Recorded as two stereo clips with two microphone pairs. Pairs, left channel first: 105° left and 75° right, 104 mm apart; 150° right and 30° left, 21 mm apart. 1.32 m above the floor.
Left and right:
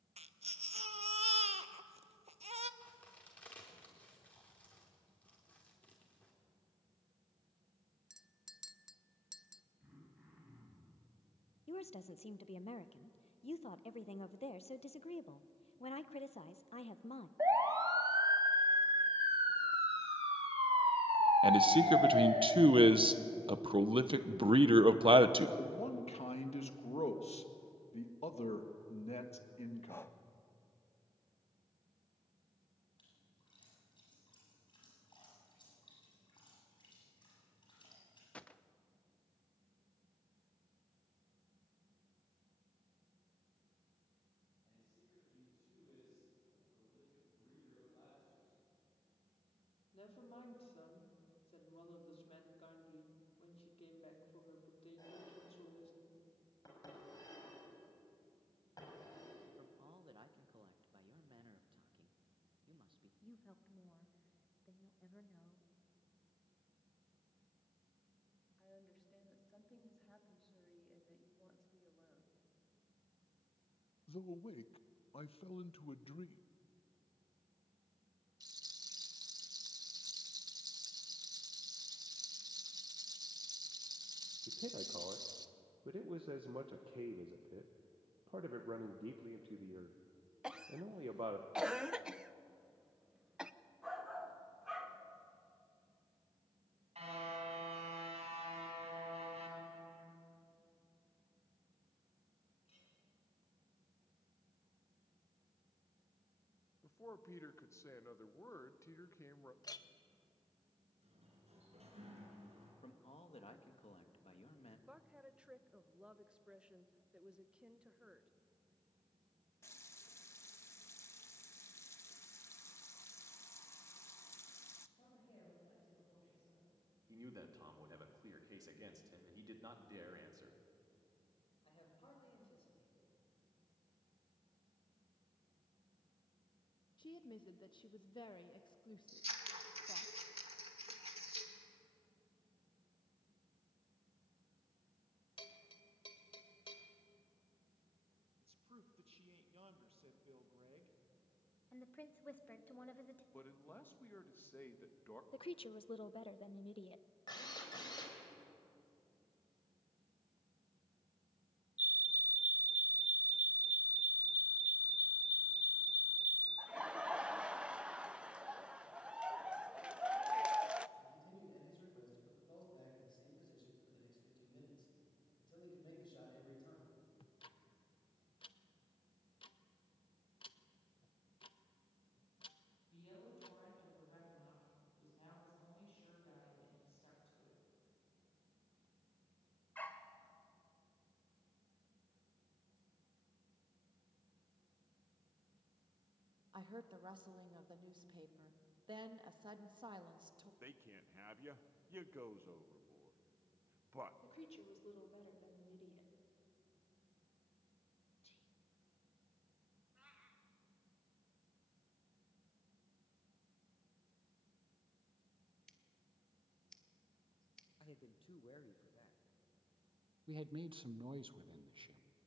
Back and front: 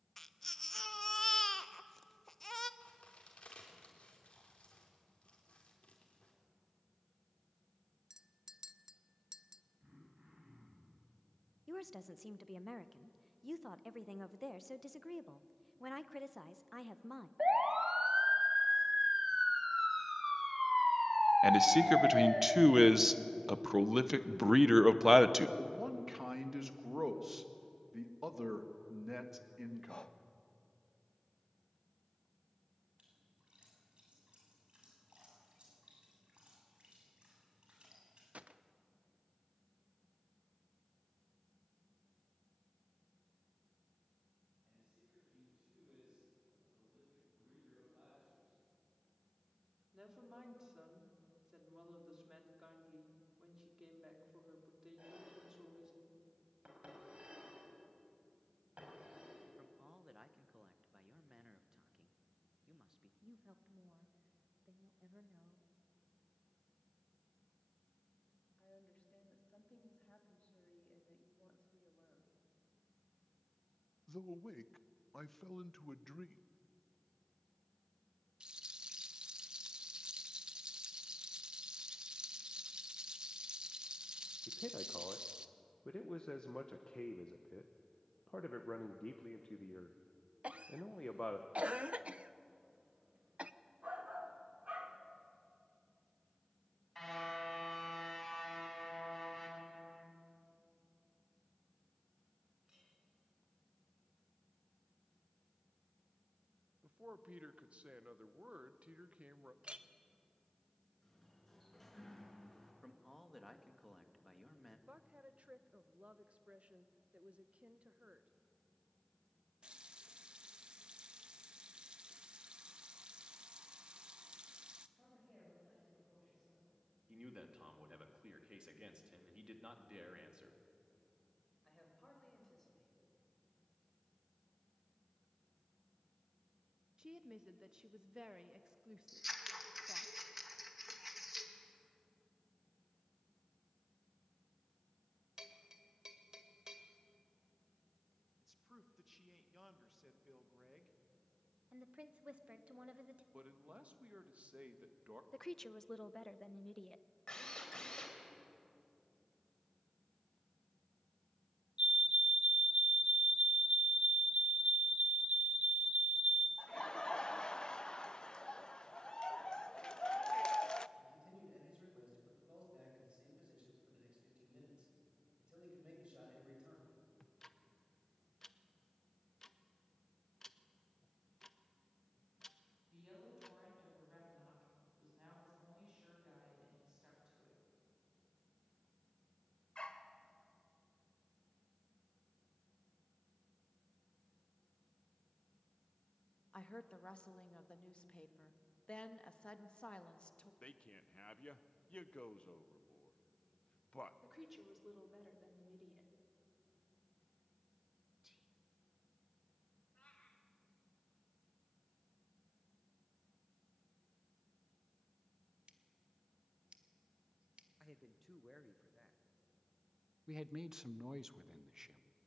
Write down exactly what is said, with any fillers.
Yours doesn't seem to be American. You thought everything over there so disagreeable. When I criticize, I have mine. And his secret between two is a prolific breeder of platitude. One kind is gross, the other net income. Never mind, son, said Mother De Smet kindly when she came back for her potatoes and soybeans. From all that I can collect by your manner of talking, you must be... You've helped more than you'll ever know. I understand that something has happened, Cherie, and that you want to be alone. Though awake, I fell into a dream. A pit, I call it, but it was as much a cave as a pit, part of it running deeply into the earth, and only about a... Before Peter could say another word, Teeter came right... From all that I can collect by your man... Buck had a trick of love expression that was akin to hurt. Farmer Hare reflected cautiously. He knew that Tom would have a clear case against him, and he did not dare answer. I have hardly anticipated. She admitted that she was very exclusive, but... It's proof that she ain't yonder, said Bill Gregg. And the prince whispered to one of his... But unless we are to say that Dark... The creature was little better than an idiot. Until he could make the shot every time. The yellow torrent of the Recklock was now his only sure guide, and he stuck to it. I heard the rustling of the newspaper. Then a sudden silence took... They can't have you. You goes overboard. But... The creature was little better than an idiot. I had been too wary for that. We had made some noise within the ship.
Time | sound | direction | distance
0.2 | a baby crying | 80° right | 0.8 m
2.8 | a crack | straight behind | 4 m
8.1 | a clink | 10° left | 0.6 m
9.8 | throat clearing | 5° left | 9 m
11.7 | a woman speaking | 115° left | 0.8 m
17.4 | a siren | 15° right | 2 m
21.4 | a man speaking | 50° right | 0.9 m
25.6 | a man speaking | 100° left | 1.7 m
29.9 | breathing | 165° left | 0.7 m
33.0 | a splash | 65° left | 7 m
38.3 | a gunshot | 30° left | 0.7 m
44.6 | a man speaking | 55° left | 9 m
49.9 | a woman speaking | 85° left | 3.5 m
55.0 | dishes clattering | 50° left | 6 m
59.6 | a man speaking | 40° right | 1.3 m
63.2 | a woman speaking | 25° left | 1.7 m
68.6 | a woman speaking | 170° right | 2.5 m
74.1 | a man speaking | 130° left | 0.6 m
78.4 | a rattle | 25° right | 0.8 m
84.5 | a man speaking | 110° right | 1.0 m
90.4 | a cough | 5° left | 0.8 m
93.8 | a shout | 10° left | 3 m
97.0 | a car horn | 75° right | 5.5 m
102.7 | a clink | 85° left | 8.5 m
106.8 | a man speaking | 45° left | 1.0 m
109.6 | a clink | 55° left | 0.8 m
111.0 | a sliding door | 75° right | 7 m
112.8 | a man speaking | 115° left | 1.9 m
114.9 | a woman speaking | 5° left | 1.1 m
119.6 | a running tap | 45° left | 0.8 m
125.0 | a woman speaking | 90° left | 7.5 m
127.1 | a man speaking | 20° right | 2.5 m
131.6 | a man speaking | 130° left | 5.5 m
137.0 | a woman speaking | 75° left | 0.8 m
139.1 | scissors | 55° right | 2 m
145.4 | a bell | 80° left | 1.8 m
148.4 | a man speaking | 60° right | 1.7 m
151.7 | a woman speaking | 35° left | 1.5 m
153.3 | a man speaking | 35° left | 1.5 m
155.3 | a woman speaking | 135° left | 0.7 m
157.3 | a drill | 150° left | 3.5 m
161.8 | a fire alarm | straight ahead | 1.4 m
166.6 | laughter | 155° right | 0.6 m
171.0 | a man speaking | 60° left | 8 m
177.2 | ticking | 135° left | 0.8 m
182.9 | a woman speaking | 85° left | 10 m
189.8 | a dog barking | 175° left | 1.7 m
196.5 | a woman speaking | 120° right | 1.4 m
200.6 | a man speaking | 140° right | 1.0 m
204.2 | a woman speaking | 105° left | 3 m
208.2 | whispering | 100° left | 1.8 m
209.9 | a cat meowing | 155° right | 3 m
215.7 | scissors | 20° left | 1.6 m
217.8 | a man speaking | 115° left | 0.8 m
220.3 | a man speaking | 45° right | 0.7 m